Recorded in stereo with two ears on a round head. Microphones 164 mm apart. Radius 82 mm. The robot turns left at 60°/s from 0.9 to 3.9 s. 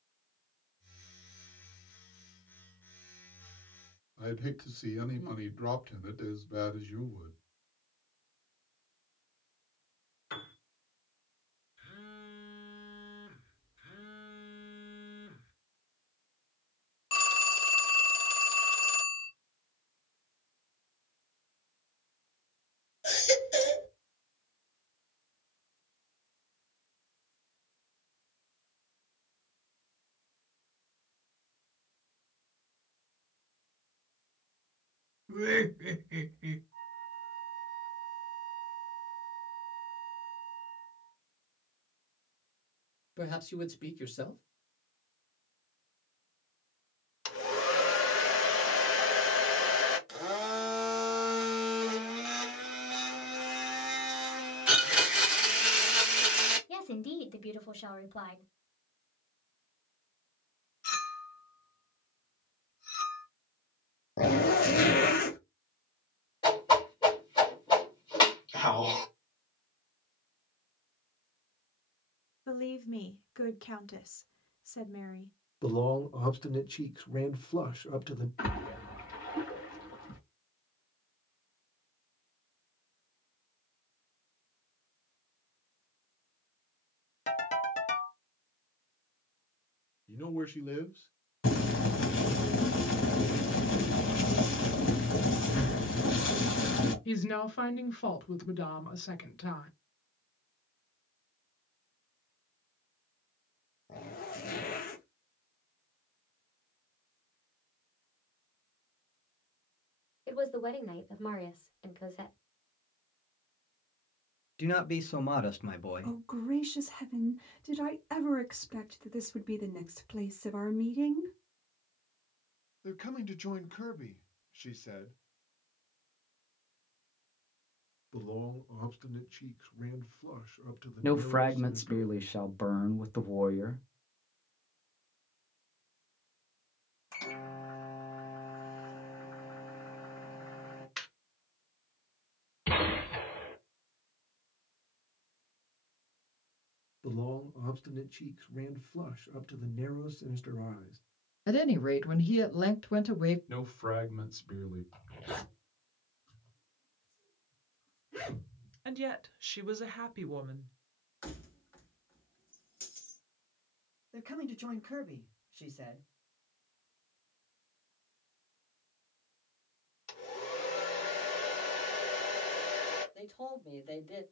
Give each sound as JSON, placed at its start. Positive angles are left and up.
{"t": 4.2, "sound": "a man speaking", "side_deg": 55, "distance_m": 1.8}
{"t": 10.3, "sound": "a piano", "side_deg": 55, "distance_m": 1.8}
{"t": 11.8, "sound": "a phone buzzing", "side_deg": 30, "distance_m": 1.8}
{"t": 17.1, "sound": "a phone ringing", "side_deg": 30, "distance_m": 1.0}
{"t": 23.0, "sound": "a baby crying", "side_deg": 40, "distance_m": 1.5}
{"t": 35.3, "sound": "laughter", "side_deg": -65, "distance_m": 1.0}
{"t": 36.7, "sound": "a flute", "side_deg": 25, "distance_m": 2.0}
{"t": 43.2, "sound": "a man speaking", "side_deg": 50, "distance_m": 1.1}
{"t": 47.2, "sound": "a hair dryer", "side_deg": 80, "distance_m": 0.8}
{"t": 50.1, "sound": "a blender", "side_deg": 0, "distance_m": 1.1}
{"t": 54.7, "sound": "a blender", "side_deg": -5, "distance_m": 1.0}
{"t": 56.7, "sound": "a woman speaking", "side_deg": 35, "distance_m": 1.3}
{"t": 60.8, "sound": "a clink", "side_deg": 50, "distance_m": 0.9}
{"t": 64.2, "sound": "a zipper", "side_deg": 50, "distance_m": 0.7}
{"t": 66.4, "sound": "a whoosh", "side_deg": 25, "distance_m": 1.9}
{"t": 72.5, "sound": "a woman speaking", "side_deg": 75, "distance_m": 0.9}
{"t": 75.6, "sound": "a man speaking", "side_deg": 25, "distance_m": 0.9}
{"t": 78.4, "sound": "a splash", "side_deg": 50, "distance_m": 1.9}
{"t": 87.3, "sound": "a ringtone", "side_deg": 40, "distance_m": 1.1}
{"t": 90.1, "sound": "a man speaking", "side_deg": 10, "distance_m": 0.8}
{"t": 91.4, "sound": "boiling", "side_deg": 75, "distance_m": 1.2}
{"t": 97.0, "sound": "a woman speaking", "side_deg": 70, "distance_m": 1.1}
{"t": 103.9, "sound": "a zipper", "side_deg": 50, "distance_m": 0.5}
{"t": 110.3, "sound": "a woman speaking", "side_deg": 25, "distance_m": 1.6}
{"t": 114.6, "sound": "a man speaking", "side_deg": 45, "distance_m": 0.7}
{"t": 116.0, "sound": "a woman speaking", "side_deg": 5, "distance_m": 0.9}
{"t": 122.8, "sound": "a man speaking", "side_deg": 40, "distance_m": 0.7}
{"t": 128.1, "sound": "a man speaking", "side_deg": 80, "distance_m": 1.0}
{"t": 131.0, "sound": "a man speaking", "side_deg": 10, "distance_m": 0.6}
{"t": 137.1, "sound": "a microwave", "side_deg": 20, "distance_m": 1.7}
{"t": 141.0, "sound": "laughter", "side_deg": 0, "distance_m": 0.9}
{"t": 142.7, "sound": "a gunshot", "side_deg": 15, "distance_m": 1.4}
{"t": 147.0, "sound": "a man speaking", "side_deg": 50, "distance_m": 0.8}
{"t": 151.5, "sound": "a woman speaking", "side_deg": 75, "distance_m": 0.6}
{"t": 153.5, "sound": "a man speaking", "side_deg": 60, "distance_m": 1.8}
{"t": 154.9, "sound": "a zipper", "side_deg": 10, "distance_m": 1.0}
{"t": 158.8, "sound": "a woman speaking", "side_deg": -65, "distance_m": 0.7}
{"t": 161.2, "sound": "keys jangling", "side_deg": 10, "distance_m": 1.3}
{"t": 164.1, "sound": "a man speaking", "side_deg": -15, "distance_m": 0.8}
{"t": 170.1, "sound": "a hair dryer", "side_deg": 40, "distance_m": 1.6}
{"t": 173.2, "sound": "a man speaking", "side_deg": 30, "distance_m": 1.7}